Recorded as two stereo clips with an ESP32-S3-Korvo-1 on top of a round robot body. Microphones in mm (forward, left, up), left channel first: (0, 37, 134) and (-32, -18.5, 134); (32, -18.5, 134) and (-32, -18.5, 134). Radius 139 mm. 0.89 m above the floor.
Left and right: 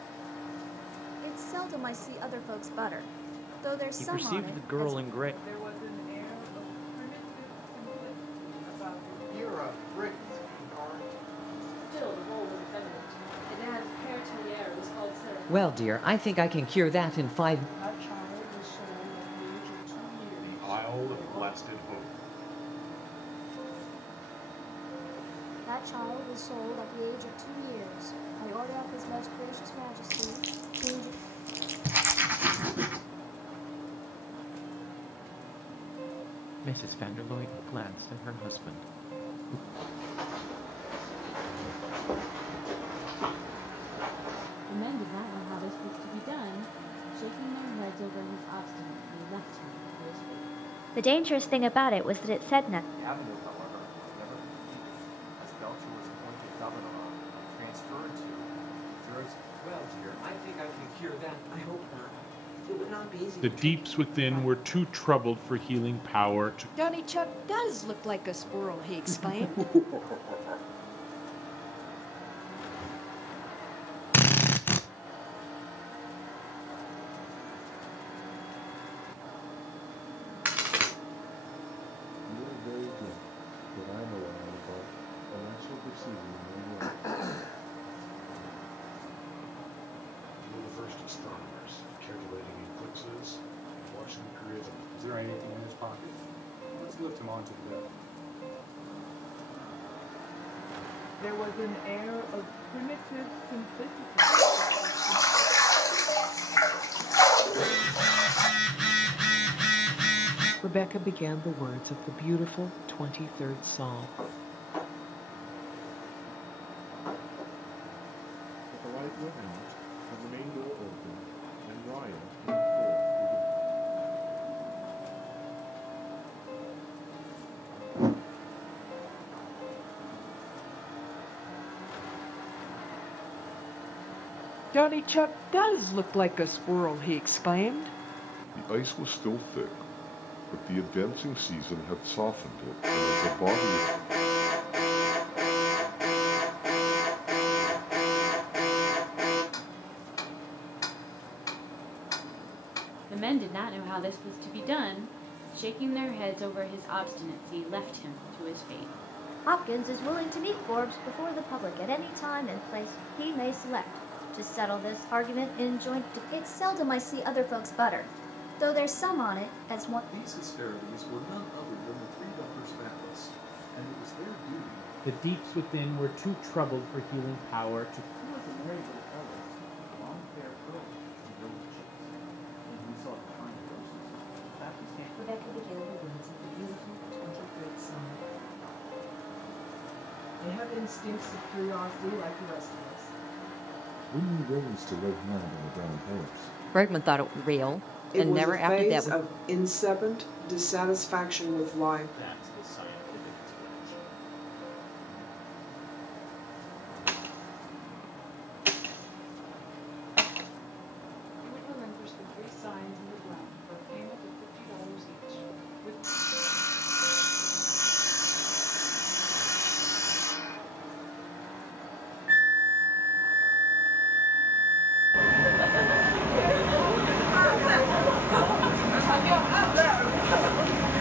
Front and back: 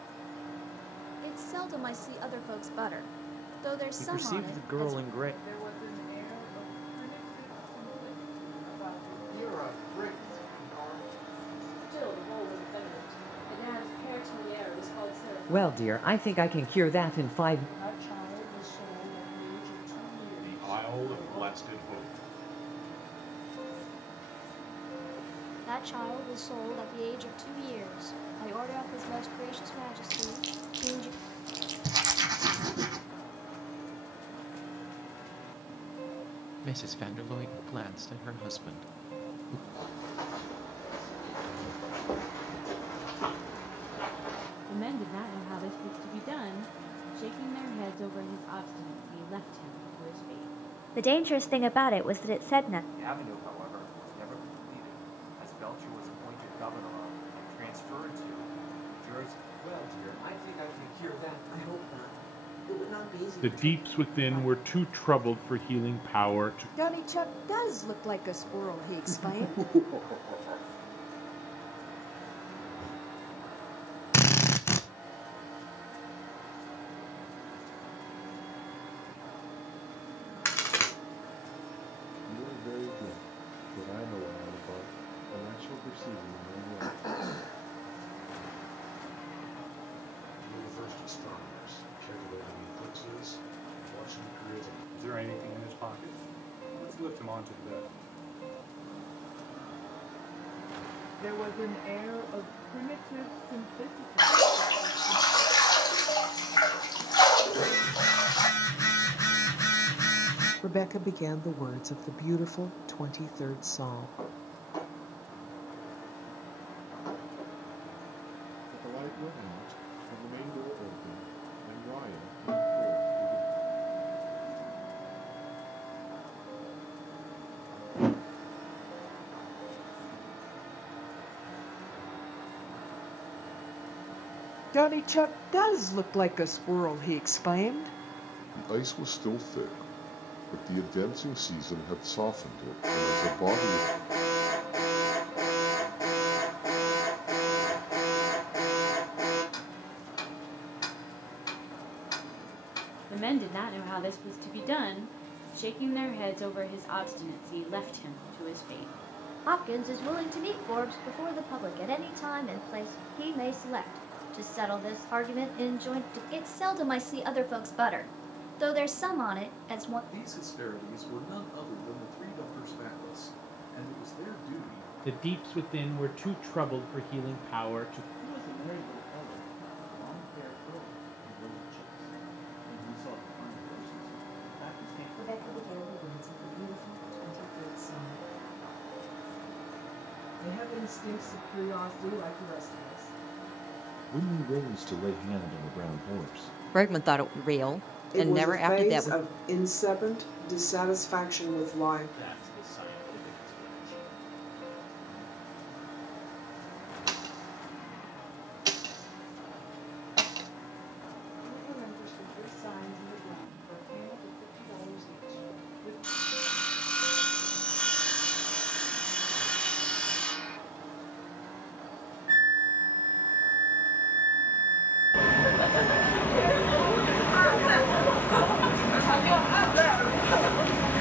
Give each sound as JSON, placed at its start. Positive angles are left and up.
{"t": 1.2, "sound": "a woman speaking", "azimuth_deg": -160, "distance_m": 1.0}
{"t": 4.0, "sound": "a man speaking", "azimuth_deg": -175, "distance_m": 0.9}
{"t": 5.4, "sound": "a woman speaking", "azimuth_deg": -10, "distance_m": 5.5}
{"t": 9.3, "sound": "a woman speaking", "azimuth_deg": -25, "distance_m": 6.0}
{"t": 11.9, "sound": "a woman speaking", "azimuth_deg": -10, "distance_m": 4.0}
{"t": 15.5, "sound": "a man speaking", "azimuth_deg": -30, "distance_m": 0.9}
{"t": 17.8, "sound": "a woman speaking", "azimuth_deg": -15, "distance_m": 6.0}
{"t": 20.4, "sound": "a man speaking", "azimuth_deg": -160, "distance_m": 3.0}
{"t": 25.7, "sound": "a woman speaking", "azimuth_deg": -100, "distance_m": 1.1}
{"t": 30.1, "sound": "chewing", "azimuth_deg": -175, "distance_m": 0.9}
{"t": 31.8, "sound": "writing", "azimuth_deg": 180, "distance_m": 1.8}
{"t": 36.6, "sound": "a woman speaking", "azimuth_deg": 90, "distance_m": 0.9}
{"t": 39.7, "sound": "running footsteps", "azimuth_deg": -25, "distance_m": 6.0}
{"t": 44.6, "sound": "a woman speaking", "azimuth_deg": -115, "distance_m": 1.1}
{"t": 51.0, "sound": "a woman speaking", "azimuth_deg": 5, "distance_m": 0.8}
{"t": 52.9, "sound": "a man speaking", "azimuth_deg": -140, "distance_m": 3.0}
{"t": 59.6, "sound": "a man speaking", "azimuth_deg": -20, "distance_m": 8.0}
{"t": 61.5, "sound": "a woman speaking", "azimuth_deg": -25, "distance_m": 4.5}
{"t": 63.4, "sound": "a man speaking", "azimuth_deg": -40, "distance_m": 0.9}
{"t": 66.8, "sound": "a woman speaking", "azimuth_deg": -25, "distance_m": 1.1}
{"t": 69.1, "sound": "laughter", "azimuth_deg": -175, "distance_m": 1.7}
{"t": 72.8, "sound": "knocking", "azimuth_deg": 15, "distance_m": 7.0}
{"t": 74.1, "sound": "a drill", "azimuth_deg": 20, "distance_m": 1.1}
{"t": 80.5, "sound": "a crack", "azimuth_deg": -55, "distance_m": 1.4}
{"t": 82.3, "sound": "a man speaking", "azimuth_deg": -110, "distance_m": 1.4}
{"t": 86.8, "sound": "throat clearing", "azimuth_deg": 20, "distance_m": 1.8}
{"t": 90.4, "sound": "a man speaking", "azimuth_deg": 0, "distance_m": 6.0}
{"t": 94.9, "sound": "a man speaking", "azimuth_deg": -130, "distance_m": 2.5}
{"t": 101.2, "sound": "a woman speaking", "azimuth_deg": 115, "distance_m": 2.0}
{"t": 104.2, "sound": "a splash", "azimuth_deg": 20, "distance_m": 0.7}
{"t": 107.5, "sound": "a phone buzzing", "azimuth_deg": -35, "distance_m": 5.0}
{"t": 110.6, "sound": "a woman speaking", "azimuth_deg": 0, "distance_m": 0.5}
{"t": 114.2, "sound": "dishes clattering", "azimuth_deg": -5, "distance_m": 6.0}
{"t": 118.7, "sound": "a man speaking", "azimuth_deg": -170, "distance_m": 1.1}
{"t": 122.5, "sound": "a guitar", "azimuth_deg": -35, "distance_m": 2.5}
{"t": 128.0, "sound": "a whoosh", "azimuth_deg": -95, "distance_m": 1.2}
{"t": 134.7, "sound": "a woman speaking", "azimuth_deg": 10, "distance_m": 0.9}
{"t": 138.6, "sound": "a man speaking", "azimuth_deg": -5, "distance_m": 1.0}
{"t": 142.8, "sound": "an alarm", "azimuth_deg": -30, "distance_m": 8.0}
{"t": 149.5, "sound": "ticking", "azimuth_deg": 25, "distance_m": 0.9}
{"t": 153.0, "sound": "a woman speaking", "azimuth_deg": -55, "distance_m": 2.0}
{"t": 159.5, "sound": "a woman speaking", "azimuth_deg": 120, "distance_m": 1.8}
{"t": 166.3, "sound": "a woman speaking", "azimuth_deg": 100, "distance_m": 1.9}
{"t": 170.1, "sound": "a man speaking", "azimuth_deg": 30, "distance_m": 3.0}
{"t": 175.1, "sound": "a man speaking", "azimuth_deg": 65, "distance_m": 1.2}
{"t": 178.2, "sound": "a man speaking", "azimuth_deg": 10, "distance_m": 2.0}
{"t": 185.2, "sound": "a woman speaking", "azimuth_deg": -45, "distance_m": 4.0}
{"t": 190.4, "sound": "a woman speaking", "azimuth_deg": -25, "distance_m": 8.0}
{"t": 194.1, "sound": "a man speaking", "azimuth_deg": -95, "distance_m": 1.1}
{"t": 196.7, "sound": "a woman speaking", "azimuth_deg": -80, "distance_m": 0.7}
{"t": 198.1, "sound": "a woman speaking", "azimuth_deg": -40, "distance_m": 2.0}
{"t": 202.2, "sound": "a man speaking", "azimuth_deg": 30, "distance_m": 3.5}
{"t": 207.1, "sound": "a pop", "azimuth_deg": 180, "distance_m": 1.1}
{"t": 211.4, "sound": "a woman speaking", "azimuth_deg": -35, "distance_m": 4.5}
{"t": 216.0, "sound": "sawing", "azimuth_deg": 65, "distance_m": 1.1}
{"t": 222.3, "sound": "a flute", "azimuth_deg": 180, "distance_m": 1.6}
{"t": 225.1, "sound": "laughter", "azimuth_deg": -60, "distance_m": 2.5}